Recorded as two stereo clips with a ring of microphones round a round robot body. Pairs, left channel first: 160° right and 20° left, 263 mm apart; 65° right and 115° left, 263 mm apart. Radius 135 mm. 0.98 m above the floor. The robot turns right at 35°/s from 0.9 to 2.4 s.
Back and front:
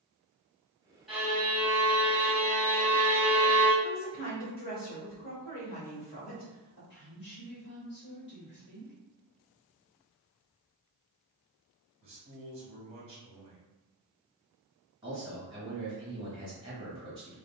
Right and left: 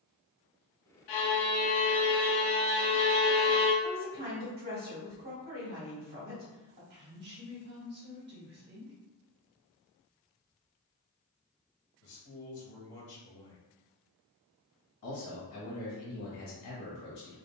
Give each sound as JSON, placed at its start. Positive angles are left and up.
{"t": 1.1, "sound": "a violin", "azimuth_deg": -65, "distance_m": 0.8}
{"t": 3.8, "sound": "a woman speaking", "azimuth_deg": 155, "distance_m": 1.2}
{"t": 6.9, "sound": "a woman speaking", "azimuth_deg": 160, "distance_m": 1.2}
{"t": 12.0, "sound": "a man speaking", "azimuth_deg": -45, "distance_m": 1.2}
{"t": 15.0, "sound": "a man speaking", "azimuth_deg": -45, "distance_m": 1.3}